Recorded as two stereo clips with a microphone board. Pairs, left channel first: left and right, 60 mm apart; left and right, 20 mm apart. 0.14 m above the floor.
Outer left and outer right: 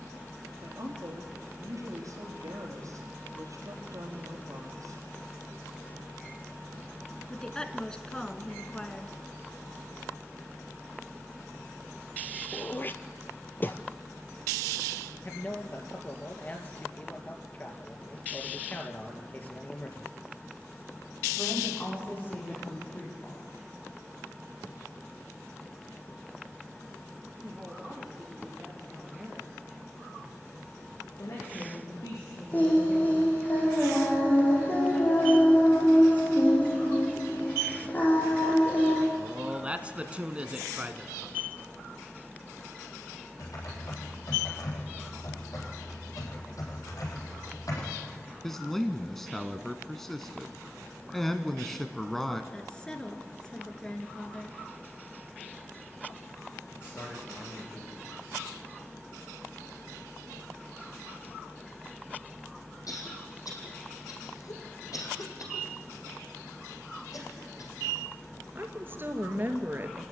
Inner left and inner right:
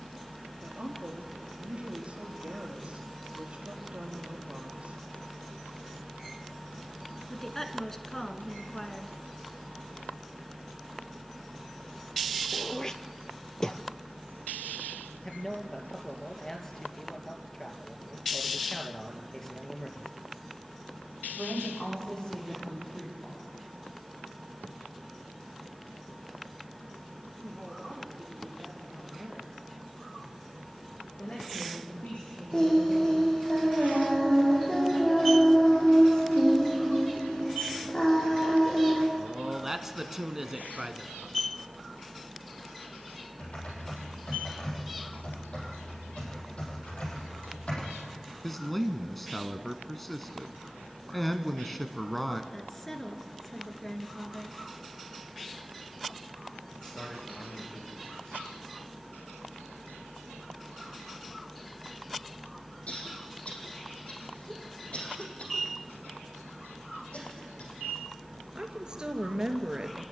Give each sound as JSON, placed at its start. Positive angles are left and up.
{"t": 0.6, "sound": "a woman speaking", "side_deg": -65, "distance_m": 4.0}
{"t": 7.3, "sound": "a woman speaking", "side_deg": 15, "distance_m": 1.4}
{"t": 12.5, "sound": "throat clearing", "side_deg": 35, "distance_m": 1.1}
{"t": 15.2, "sound": "a man speaking", "side_deg": 30, "distance_m": 3.0}
{"t": 21.3, "sound": "a woman speaking", "side_deg": 35, "distance_m": 9.0}
{"t": 27.4, "sound": "a woman speaking", "side_deg": -5, "distance_m": 4.5}
{"t": 31.1, "sound": "a woman speaking", "side_deg": 45, "distance_m": 7.0}
{"t": 32.5, "sound": "singing", "side_deg": 25, "distance_m": 7.5}
{"t": 39.2, "sound": "a man speaking", "side_deg": -20, "distance_m": 1.1}
{"t": 43.4, "sound": "typing on a keyboard", "side_deg": 70, "distance_m": 5.5}
{"t": 48.4, "sound": "a man speaking", "side_deg": 5, "distance_m": 1.0}
{"t": 52.5, "sound": "a woman speaking", "side_deg": 10, "distance_m": 2.0}
{"t": 56.8, "sound": "a man speaking", "side_deg": 40, "distance_m": 8.5}
{"t": 62.9, "sound": "a cough", "side_deg": 70, "distance_m": 5.5}
{"t": 68.5, "sound": "a woman speaking", "side_deg": -35, "distance_m": 2.0}